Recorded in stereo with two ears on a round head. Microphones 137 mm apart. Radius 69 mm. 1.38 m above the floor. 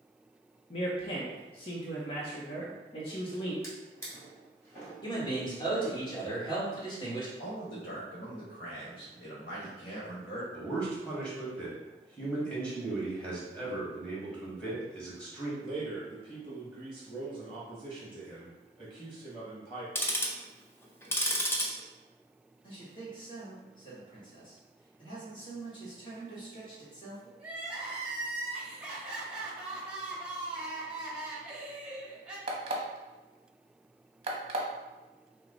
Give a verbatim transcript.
Mere Pink seemed to have mastered her, and she was lean. Human beings owe to each other help to distinguish all of the dark among the crags in a mighty cavern guard. The worst punishment that human ingenuity has ever been able to invent is extreme. Later, the people of Greece rose in opposition to him, accused him of impiety. I should think so, said the princess. It hasn't so much as turned or stretched itself.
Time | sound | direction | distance
0.7 | a man speaking | 40° left (ahead or behind) | 0.8 m
3.6 | a drawer | 20° left (ahead or behind) | 1.9 m
5.0 | a man speaking | 30° left (ahead or behind) | 1.8 m
7.4 | a man speaking | 55° left (ahead or behind) | 1.4 m
10.5 | a man speaking | 10° left (ahead or behind) | 1.8 m
15.6 | a man speaking | centre (ahead or behind) | 1.3 m
19.9 | ticking | 15° left (ahead or behind) | 0.6 m
22.6 | a man speaking | 30° left (ahead or behind) | 2 m
27.4 | crying | 10° right (ahead or behind) | 1.1 m
32.5 | an alarm clock | 40° right (ahead or behind) | 0.9 m